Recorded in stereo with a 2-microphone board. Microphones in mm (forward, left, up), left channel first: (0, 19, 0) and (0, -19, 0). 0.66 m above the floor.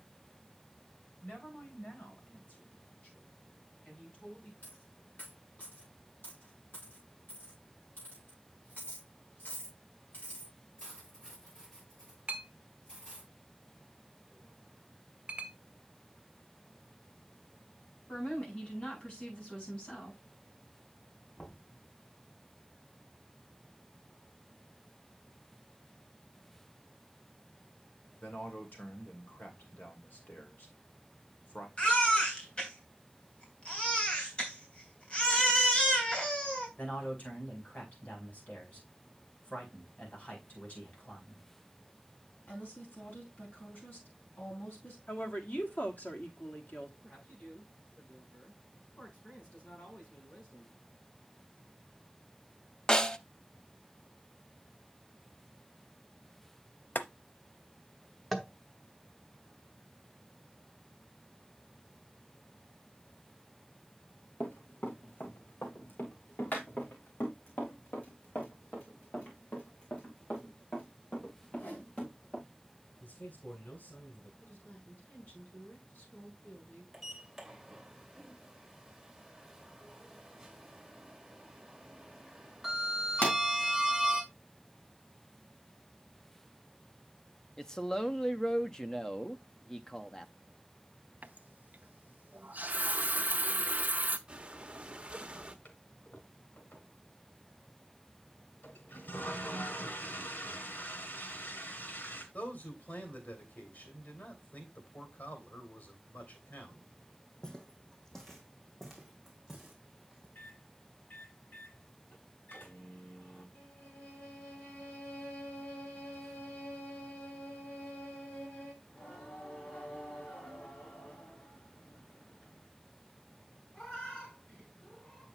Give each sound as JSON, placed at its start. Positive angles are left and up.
{"t": 1.2, "sound": "a woman speaking", "side_deg": 50, "distance_m": 4.0}
{"t": 4.6, "sound": "a dropped coin", "side_deg": 55, "distance_m": 6.0}
{"t": 10.8, "sound": "cutlery clinking", "side_deg": 30, "distance_m": 6.5}
{"t": 12.3, "sound": "a clink", "side_deg": -35, "distance_m": 1.3}
{"t": 18.1, "sound": "a woman speaking", "side_deg": 35, "distance_m": 6.0}
{"t": 21.4, "sound": "knocking", "side_deg": 15, "distance_m": 3.0}
{"t": 28.2, "sound": "a man speaking", "side_deg": 55, "distance_m": 2.5}
{"t": 31.8, "sound": "a baby crying", "side_deg": 30, "distance_m": 3.0}
{"t": 36.8, "sound": "a man speaking", "side_deg": 45, "distance_m": 5.0}
{"t": 42.5, "sound": "a woman speaking", "side_deg": 55, "distance_m": 5.5}
{"t": 45.1, "sound": "a woman speaking", "side_deg": 50, "distance_m": 1.5}
{"t": 47.0, "sound": "a man speaking", "side_deg": 45, "distance_m": 7.0}
{"t": 52.9, "sound": "a snare drum", "side_deg": 25, "distance_m": 0.6}
{"t": 57.0, "sound": "boiling", "side_deg": 65, "distance_m": 0.7}
{"t": 58.3, "sound": "tapping", "side_deg": 0, "distance_m": 0.9}
{"t": 64.4, "sound": "running footsteps", "side_deg": 60, "distance_m": 3.5}
{"t": 71.4, "sound": "a whoosh", "side_deg": 60, "distance_m": 2.0}
{"t": 73.0, "sound": "a man speaking", "side_deg": 60, "distance_m": 2.5}
{"t": 74.4, "sound": "a woman speaking", "side_deg": 60, "distance_m": 5.5}
{"t": 76.9, "sound": "a sliding door", "side_deg": -5, "distance_m": 2.5}
{"t": 83.2, "sound": "a pop", "side_deg": 70, "distance_m": 3.5}
{"t": 87.6, "sound": "a man speaking", "side_deg": 20, "distance_m": 0.6}
{"t": 91.2, "sound": "a running tap", "side_deg": -50, "distance_m": 0.6}
{"t": 94.3, "sound": "breathing", "side_deg": -30, "distance_m": 1.0}
{"t": 95.7, "sound": "a toilet flushing", "side_deg": 70, "distance_m": 2.5}
{"t": 102.3, "sound": "a man speaking", "side_deg": 65, "distance_m": 2.5}
{"t": 107.4, "sound": "footsteps", "side_deg": 20, "distance_m": 1.4}
{"t": 110.3, "sound": "a microwave", "side_deg": 65, "distance_m": 5.0}
{"t": 113.5, "sound": "a violin", "side_deg": 55, "distance_m": 2.0}
{"t": 118.8, "sound": "singing", "side_deg": 60, "distance_m": 4.5}
{"t": 123.7, "sound": "a cat meowing", "side_deg": 30, "distance_m": 3.5}